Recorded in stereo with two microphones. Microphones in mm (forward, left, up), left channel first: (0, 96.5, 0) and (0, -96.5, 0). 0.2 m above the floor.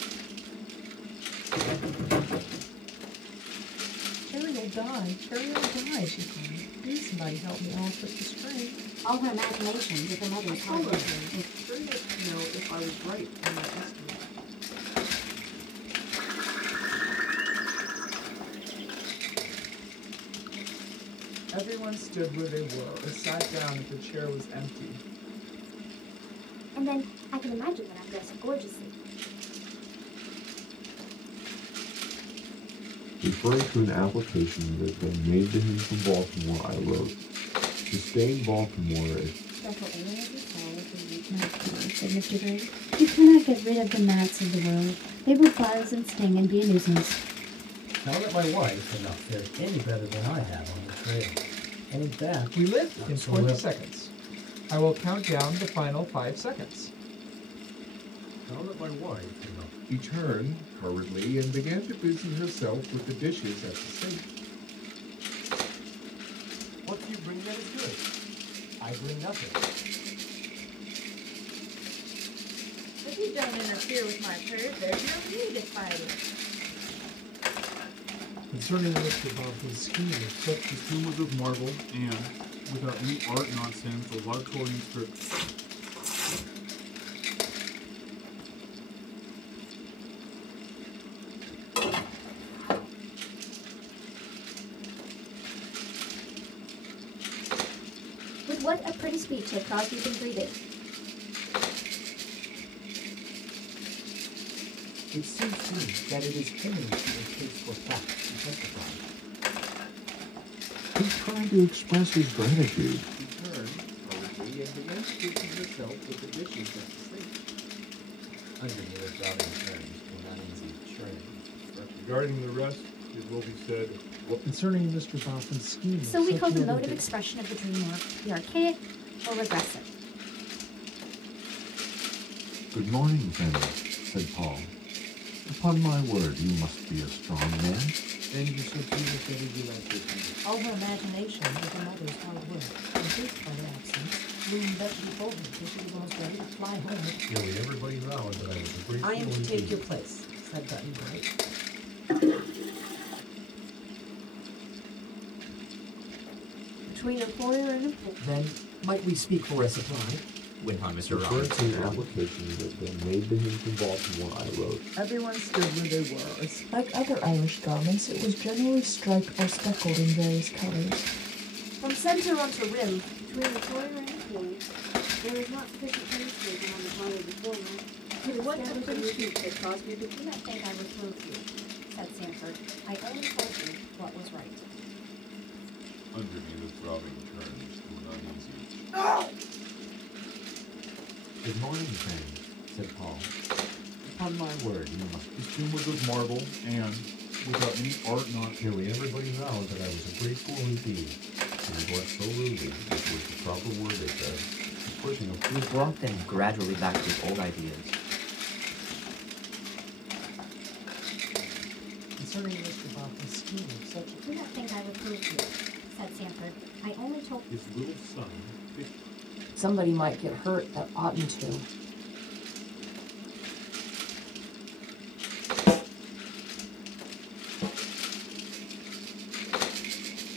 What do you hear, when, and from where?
1.5 s a rattle: 50° right (ahead or behind), 1.2 m
4.3 s a woman speaking: 5° left (ahead or behind), 1.6 m
9.0 s a woman speaking: 25° left (ahead or behind), 1.5 m
10.5 s a woman speaking: 25° right (ahead or behind), 1.8 m
16.1 s a bird: 5° right (ahead or behind), 0.5 m
21.5 s a woman speaking: 40° right (ahead or behind), 1.4 m
26.8 s a woman speaking: 10° right (ahead or behind), 1.5 m
33.2 s a man speaking: 15° left (ahead or behind), 1.0 m
39.5 s a woman speaking: 15° left (ahead or behind), 1.3 m
41.3 s a woman speaking: 30° right (ahead or behind), 1.1 m
48.0 s a man speaking: 30° right (ahead or behind), 1.5 m
52.5 s a woman speaking: 15° left (ahead or behind), 1.5 m
58.5 s a man speaking: 5° left (ahead or behind), 1.1 m
59.9 s a man speaking: 35° right (ahead or behind), 1.3 m
66.8 s a man speaking: 35° right (ahead or behind), 1.6 m
73.0 s a woman speaking: 30° right (ahead or behind), 1.9 m
78.5 s a man speaking: 25° right (ahead or behind), 1.9 m
80.7 s a man speaking: centre (ahead or behind), 1.4 m
85.2 s tearing paper: 5° right (ahead or behind), 0.7 m
91.8 s dishes clattering: 25° left (ahead or behind), 0.9 m
98.5 s a woman speaking: 20° right (ahead or behind), 1.2 m
105.1 s a man speaking: 25° right (ahead or behind), 2.0 m
111.0 s a man speaking: 20° right (ahead or behind), 1.1 m
113.2 s a man speaking: 30° right (ahead or behind), 1.8 m
118.6 s a man speaking: 35° right (ahead or behind), 1.6 m
122.0 s a man speaking: 30° right (ahead or behind), 1.6 m
124.5 s a man speaking: 20° right (ahead or behind), 1.1 m
126.0 s a woman speaking: 10° left (ahead or behind), 1.0 m
132.7 s a man speaking: 20° right (ahead or behind), 1.0 m
138.3 s a man speaking: 25° right (ahead or behind), 1.2 m
140.4 s a woman speaking: 30° right (ahead or behind), 1.5 m
147.3 s a man speaking: 30° right (ahead or behind), 1.7 m
149.0 s a woman speaking: 35° right (ahead or behind), 1.5 m
152.1 s a toilet flushing: 25° right (ahead or behind), 1.3 m
156.9 s a woman speaking: 25° right (ahead or behind), 1.5 m
158.2 s a man speaking: 25° right (ahead or behind), 1.9 m
161.1 s a man speaking: 25° left (ahead or behind), 1.2 m
165.0 s a woman speaking: 15° right (ahead or behind), 1.0 m
166.7 s a woman speaking: 20° right (ahead or behind), 1.2 m
171.8 s a woman speaking: 5° left (ahead or behind), 1.0 m
173.2 s a woman speaking: 15° right (ahead or behind), 1.4 m
178.2 s a woman speaking: 10° right (ahead or behind), 1.4 m
180.2 s a woman speaking: 25° left (ahead or behind), 1.0 m
186.1 s a man speaking: 25° left (ahead or behind), 1.3 m
188.9 s a shout: 5° right (ahead or behind), 1.2 m
191.4 s a man speaking: 15° left (ahead or behind), 1.0 m
195.4 s a man speaking: 20° left (ahead or behind), 1.1 m
198.6 s a man speaking: 20° left (ahead or behind), 1.0 m
205.5 s a man speaking: 10° right (ahead or behind), 1.1 m
212.2 s a man speaking: 15° left (ahead or behind), 1.1 m
214.3 s a woman speaking: 30° right (ahead or behind), 1.9 m
217.5 s a man speaking: 25° left (ahead or behind), 1.4 m
219.6 s a woman speaking: 20° right (ahead or behind), 1.2 m
225.7 s a snare drum: 35° left (ahead or behind), 0.7 m
227.6 s a snare drum: 30° left (ahead or behind), 1.0 m